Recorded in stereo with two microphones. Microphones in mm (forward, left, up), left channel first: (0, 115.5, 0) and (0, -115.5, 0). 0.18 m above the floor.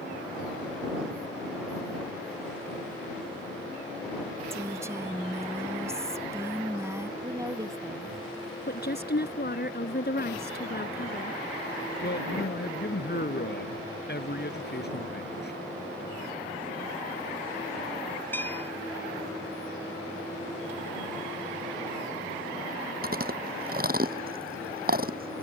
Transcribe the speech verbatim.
D J Miller spun that. We know these things. Put just enough water over the rice to well cover. Well, you know, I've given her uh, every educational range.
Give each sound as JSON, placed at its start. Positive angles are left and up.
{"t": 4.5, "sound": "a woman speaking", "side_deg": -15}
{"t": 7.2, "sound": "a woman speaking", "side_deg": -15}
{"t": 8.7, "sound": "a woman speaking", "side_deg": 45}
{"t": 12.0, "sound": "a man speaking", "side_deg": 45}
{"t": 18.3, "sound": "a bell", "side_deg": 10}
{"t": 23.0, "sound": "chewing", "side_deg": -40}